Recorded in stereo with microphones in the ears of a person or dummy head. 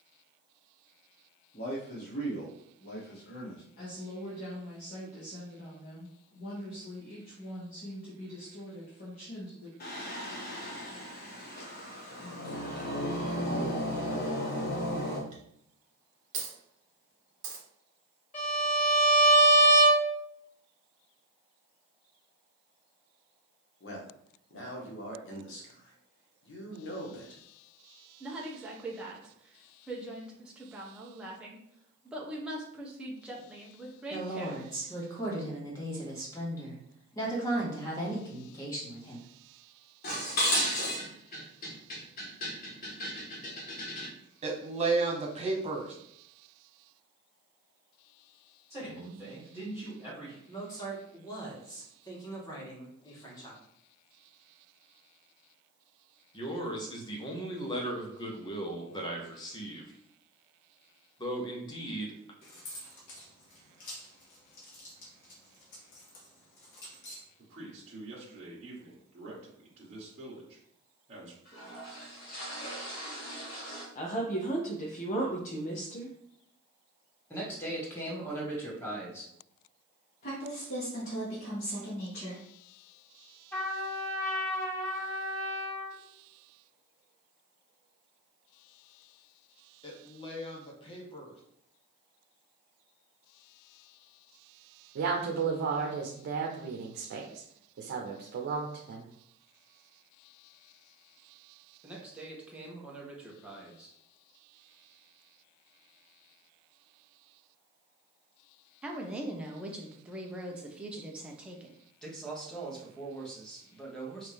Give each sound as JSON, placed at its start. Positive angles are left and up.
{"t": 1.5, "sound": "a man speaking", "side_deg": 40, "distance_m": 1.0}
{"t": 3.8, "sound": "a woman speaking", "side_deg": 60, "distance_m": 1.4}
{"t": 9.8, "sound": "singing", "side_deg": 50, "distance_m": 0.8}
{"t": 15.3, "sound": "a dropped coin", "side_deg": -50, "distance_m": 2.0}
{"t": 18.3, "sound": "a violin", "side_deg": 45, "distance_m": 2.0}
{"t": 23.8, "sound": "a man speaking", "side_deg": 75, "distance_m": 1.4}
{"t": 28.2, "sound": "a woman speaking", "side_deg": -5, "distance_m": 0.9}
{"t": 34.1, "sound": "a woman speaking", "side_deg": 20, "distance_m": 1.9}
{"t": 40.0, "sound": "dishes clattering", "side_deg": 50, "distance_m": 1.5}
{"t": 44.4, "sound": "a woman speaking", "side_deg": -30, "distance_m": 0.9}
{"t": 48.7, "sound": "a man speaking", "side_deg": 30, "distance_m": 2.5}
{"t": 50.5, "sound": "a man speaking", "side_deg": 25, "distance_m": 1.5}
{"t": 56.3, "sound": "a man speaking", "side_deg": 30, "distance_m": 1.0}
{"t": 62.4, "sound": "keys jangling", "side_deg": 55, "distance_m": 1.3}
{"t": 67.4, "sound": "a man speaking", "side_deg": -40, "distance_m": 1.4}
{"t": 71.5, "sound": "a toilet flushing", "side_deg": 55, "distance_m": 1.9}
{"t": 74.0, "sound": "a woman speaking", "side_deg": 45, "distance_m": 0.7}
{"t": 77.3, "sound": "a man speaking", "side_deg": 15, "distance_m": 2.0}
{"t": 80.2, "sound": "a woman speaking", "side_deg": 55, "distance_m": 1.5}
{"t": 83.5, "sound": "a trumpet", "side_deg": 10, "distance_m": 2.0}
{"t": 89.8, "sound": "a woman speaking", "side_deg": 30, "distance_m": 1.5}
{"t": 95.0, "sound": "a woman speaking", "side_deg": -60, "distance_m": 0.7}
{"t": 101.8, "sound": "a man speaking", "side_deg": -5, "distance_m": 1.3}
{"t": 108.8, "sound": "a woman speaking", "side_deg": -5, "distance_m": 0.8}
{"t": 112.0, "sound": "a man speaking", "side_deg": 5, "distance_m": 1.3}